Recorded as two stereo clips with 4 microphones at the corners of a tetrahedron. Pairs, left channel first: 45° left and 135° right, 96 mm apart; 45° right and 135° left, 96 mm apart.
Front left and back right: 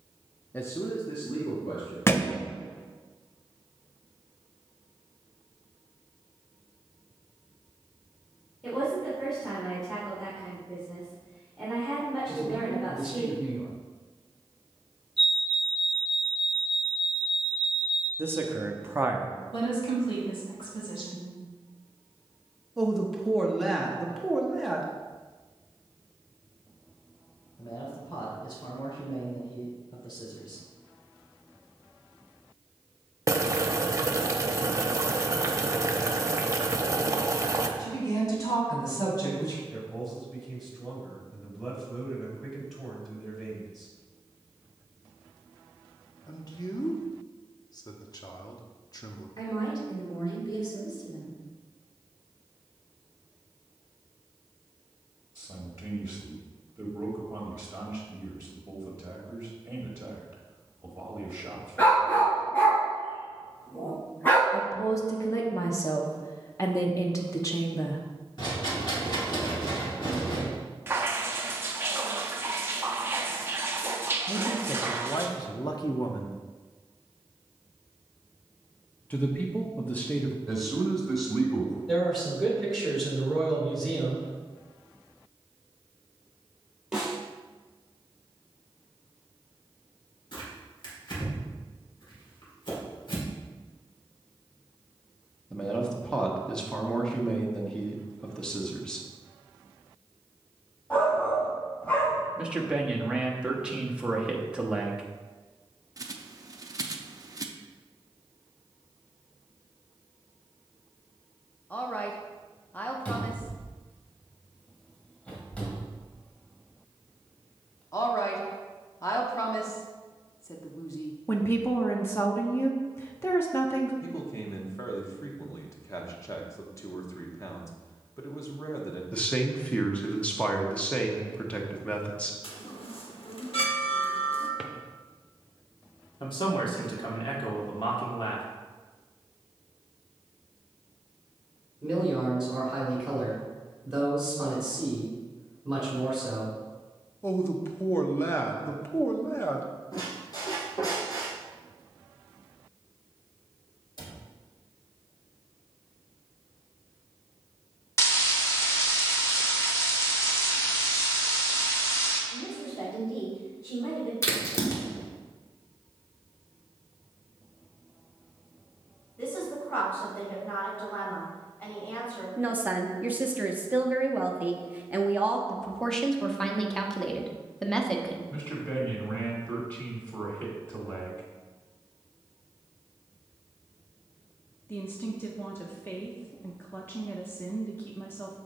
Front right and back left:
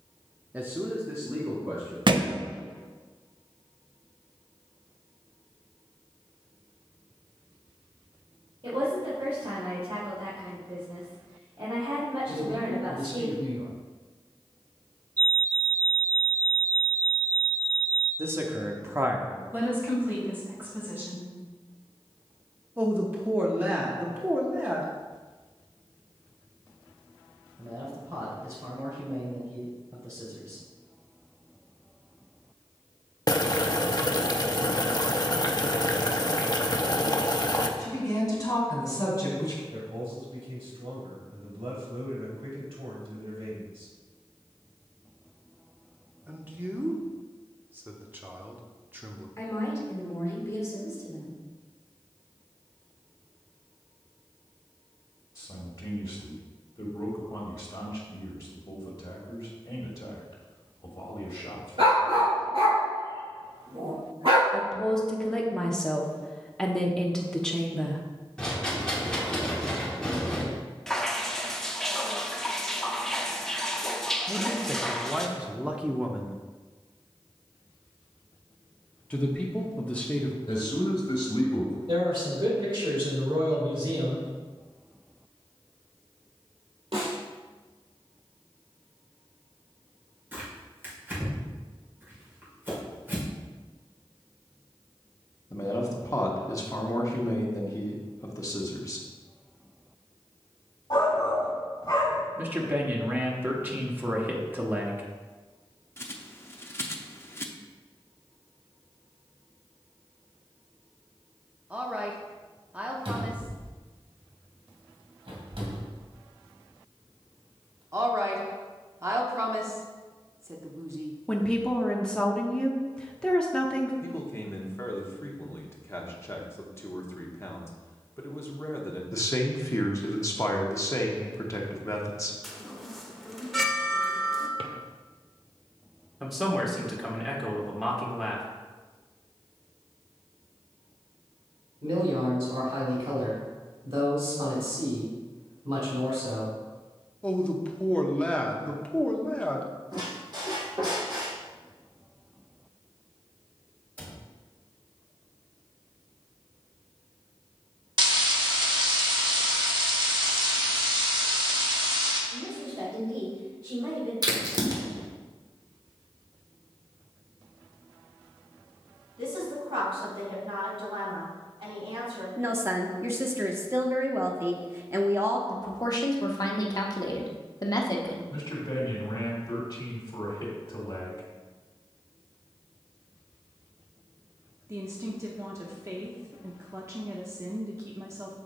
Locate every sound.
0.5 s a man speaking: 95° left, 0.6 m; by 2.0 s 80° left, 2.0 m
2.1 s a thud: 105° left, 0.5 m
8.6 s a woman speaking: 130° left, 2 m
12.3 s a man speaking: 145° left, 2 m
15.2 s a fire alarm: 130° left, 3 m
18.2 s a man speaking: 175° left, 0.7 m
19.5 s a woman speaking: 65° left, 2.5 m
22.8 s a man speaking: 140° left, 0.7 m
27.6 s a man speaking: 85° left, 1.9 m
33.3 s boiling: 85° right, 0.5 m
37.8 s a woman speaking: 5° left, 2.0 m
39.7 s a man speaking: 135° left, 2.5 m
46.3 s a man speaking: 75° left, 0.8 m
49.4 s a woman speaking: 10° left, 1.9 m
55.4 s a man speaking: 80° right, 1.2 m
61.8 s a dog barking: 115° left, 3 m
64.5 s a woman speaking: 35° left, 0.9 m
68.4 s a rattle: 35° left, 1.7 m
70.9 s dripping: 125° right, 0.7 m
74.3 s a man speaking: 65° left, 0.7 m
79.1 s a man speaking: 5° left, 0.7 m
80.5 s a man speaking: 40° right, 1.5 m
81.9 s a man speaking: 135° left, 2.5 m
86.9 s a snare drum: 145° left, 3 m
90.3 s tearing paper: 70° left, 2 m
95.5 s a man speaking: 35° right, 1.0 m
100.9 s a shout: 25° right, 1.8 m
102.4 s a man speaking: 165° left, 0.9 m
106.0 s a bird: 100° right, 0.5 m
111.7 s a woman speaking: 90° left, 0.6 m
113.0 s a cupboard door: 120° left, 1.8 m
117.9 s a woman speaking: 90° left, 0.8 m
121.3 s a woman speaking: 25° left, 0.6 m
124.0 s a man speaking: 5° left, 0.9 m
129.1 s a man speaking: 25° right, 0.9 m
132.4 s a chime: 45° left, 0.9 m
134.6 s a drawer: 145° left, 0.5 m
136.2 s a man speaking: 45° left, 1.4 m
141.8 s a man speaking: 140° left, 2 m
147.2 s a man speaking: 15° left, 0.7 m
149.9 s a squeak: 95° left, 2.5 m
154.0 s a cupboard door: 25° left, 2 m
158.0 s frying: 105° left, 1.2 m
162.3 s a woman speaking: 95° left, 1.8 m
164.2 s a crack: 100° left, 1.4 m
169.2 s a woman speaking: 115° left, 3 m
172.4 s a woman speaking: 170° left, 0.8 m
175.5 s a woman speaking: 40° right, 0.9 m
178.3 s a man speaking: 20° right, 1.7 m
184.7 s a woman speaking: 100° left, 0.7 m